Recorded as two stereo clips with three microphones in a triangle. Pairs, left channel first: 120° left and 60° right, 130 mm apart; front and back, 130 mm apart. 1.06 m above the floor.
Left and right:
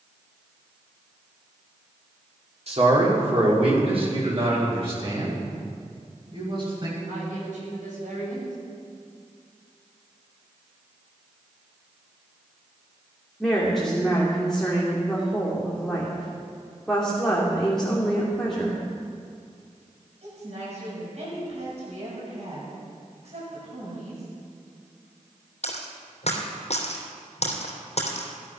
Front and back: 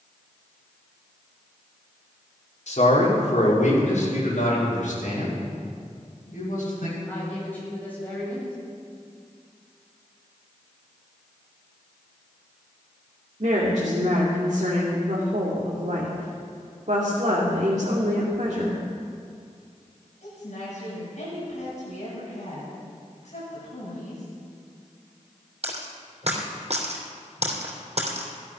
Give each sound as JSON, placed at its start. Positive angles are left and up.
{"t": 2.7, "sound": "a man speaking", "azimuth_deg": -25, "distance_m": 3.5}
{"t": 7.1, "sound": "a woman speaking", "azimuth_deg": -75, "distance_m": 7.0}
{"t": 13.4, "sound": "a woman speaking", "azimuth_deg": -155, "distance_m": 2.5}
{"t": 20.2, "sound": "a woman speaking", "azimuth_deg": -30, "distance_m": 6.5}
{"t": 25.6, "sound": "a dropped coin", "azimuth_deg": 150, "distance_m": 3.0}